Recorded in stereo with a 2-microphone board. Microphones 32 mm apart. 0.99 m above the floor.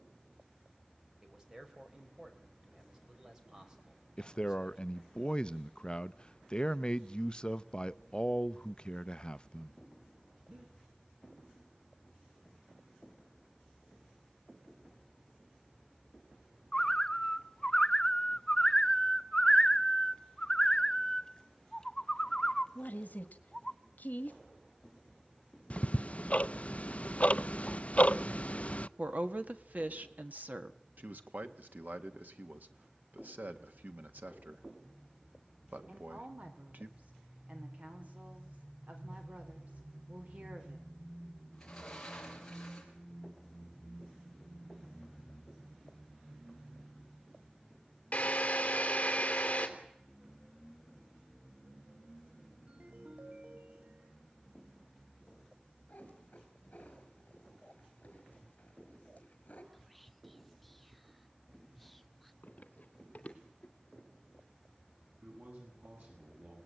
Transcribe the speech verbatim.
It was therefore important to have as little as possible. If there are any boys in the crowd, they are made use of by all who care to have them. What is it, Keith? Pour over the fish and serve. She was quite as delighted as he was, but said a few minutes after, But, and boy, all my brothers you... and the councils of my brothers will hear of it. It was impossible long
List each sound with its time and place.
1.2 s a man speaking: 20° right (ahead or behind), 4.5 m
4.2 s a man speaking: 30° left (ahead or behind), 0.7 m
10.5 s breathing: 45° right (ahead or behind), 8 m
16.7 s a bird: 20° left (ahead or behind), 0.6 m
22.8 s a woman speaking: 60° left (ahead or behind), 1.9 m
25.7 s ticking: 45° left (ahead or behind), 0.5 m
29.0 s a woman speaking: 60° right (ahead or behind), 1.7 m
31.0 s a man speaking: 70° right (ahead or behind), 1.7 m
35.9 s a woman speaking: 50° right (ahead or behind), 4 m
41.5 s a sliding door: 20° left (ahead or behind), 8.5 m
48.1 s a drill: 45° left (ahead or behind), 3.5 m
52.7 s a ringtone: 65° right (ahead or behind), 3.5 m
55.9 s a cat meowing: 50° left (ahead or behind), 5 m
59.7 s whispering: centre (ahead or behind), 0.8 m
62.4 s running footsteps: 60° left (ahead or behind), 1.9 m; by 64.4 s 30° left (ahead or behind), 4 m
65.2 s a man speaking: 80° right, 9.5 m